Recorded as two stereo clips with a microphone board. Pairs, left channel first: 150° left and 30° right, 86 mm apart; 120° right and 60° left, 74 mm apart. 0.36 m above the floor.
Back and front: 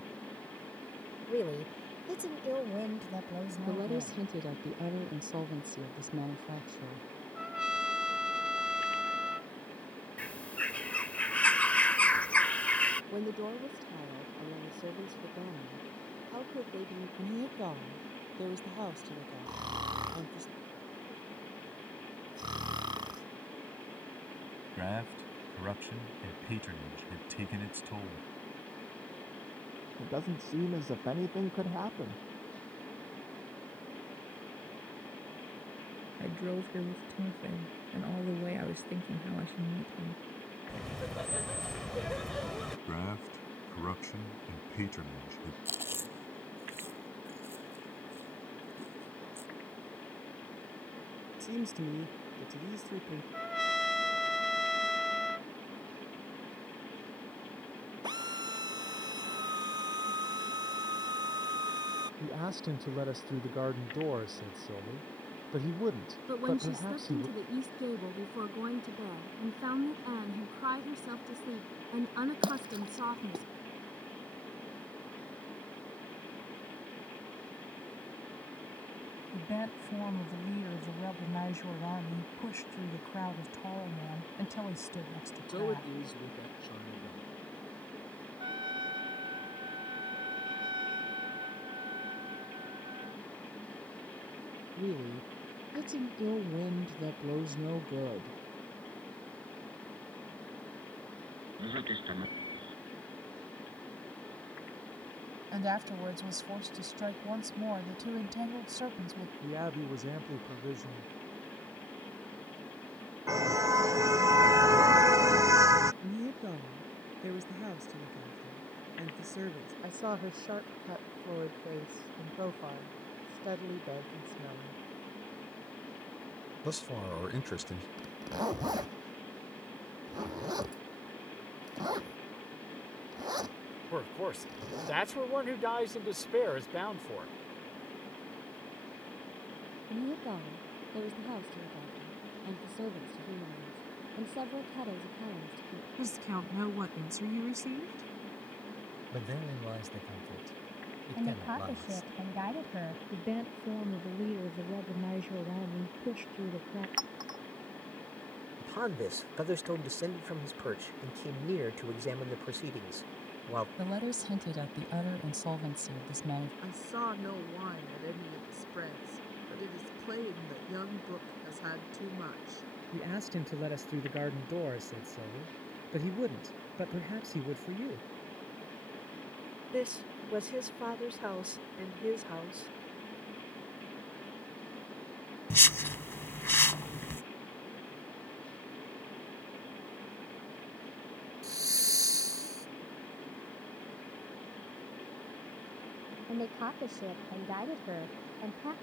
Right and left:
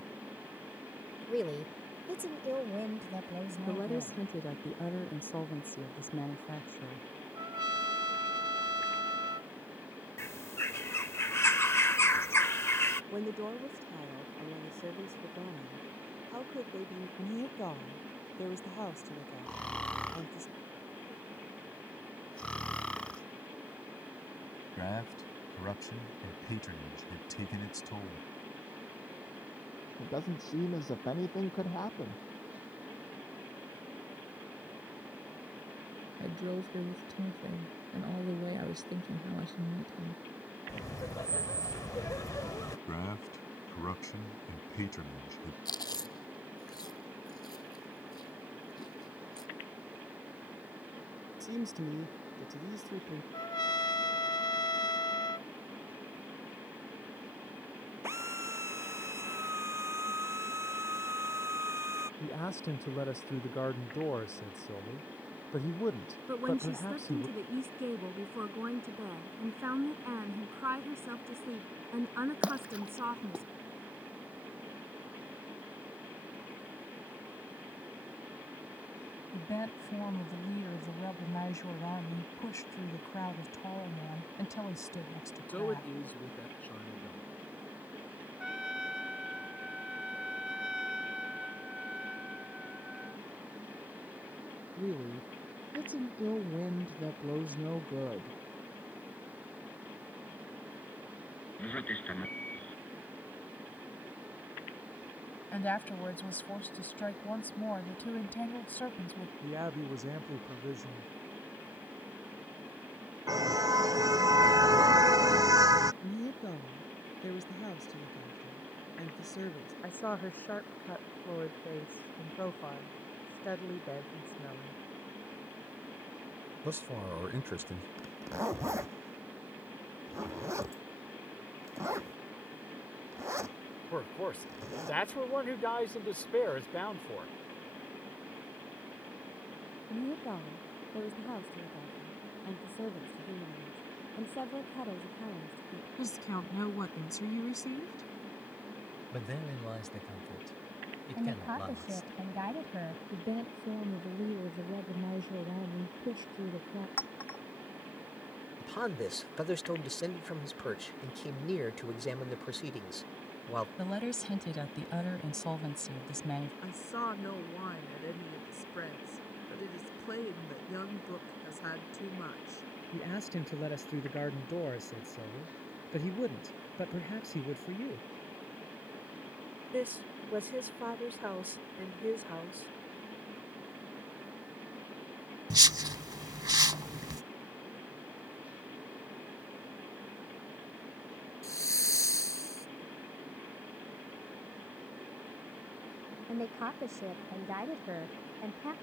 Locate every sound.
1.3 s a woman speaking: 150° left; by 4.3 s 10° left
3.7 s a woman speaking: 55° right
7.3 s a trumpet: 50° left
10.2 s a bird: 150° right
13.1 s a woman speaking: straight ahead
17.2 s a woman speaking: 65° right
19.5 s snoring: 45° right
24.8 s a man speaking: 95° right
30.0 s a man speaking: 85° right
36.2 s a woman speaking: 35° left
40.7 s laughter: 125° right
42.9 s a man speaking: 160° right
45.6 s chewing: 90° right
51.4 s a man speaking: 25° left
53.3 s a trumpet: 120° right
58.0 s a drill: 5° left
62.2 s a man speaking: 70° right
66.3 s a woman speaking: 5° left
72.4 s a splash: 15° right
79.3 s a woman speaking: 160° right
85.5 s a man speaking: 170° left
88.4 s a trumpet: 20° right
94.8 s a woman speaking: 10° right
101.6 s a man speaking: 50° right
105.5 s a woman speaking: 60° right
109.4 s a man speaking: 15° left
113.3 s a car horn: 20° left
116.0 s a woman speaking: 85° right
119.8 s a woman speaking: 55° right
126.6 s a man speaking: 60° left
128.0 s a zipper: 10° left
133.9 s a man speaking: 135° right
139.9 s a woman speaking: 55° right
146.0 s a woman speaking: 80° right
149.1 s a man speaking: 40° right
151.2 s a woman speaking: 20° left
153.1 s a woman speaking: 50° left
157.0 s a clink: 60° right
158.6 s a man speaking: 40° right
163.8 s a woman speaking: 40° right
166.6 s a woman speaking: 75° right
172.9 s a man speaking: 75° right
179.7 s a woman speaking: 30° left
185.5 s a whoosh: 90° left
191.4 s a hiss: 75° right
196.3 s a woman speaking: 10° left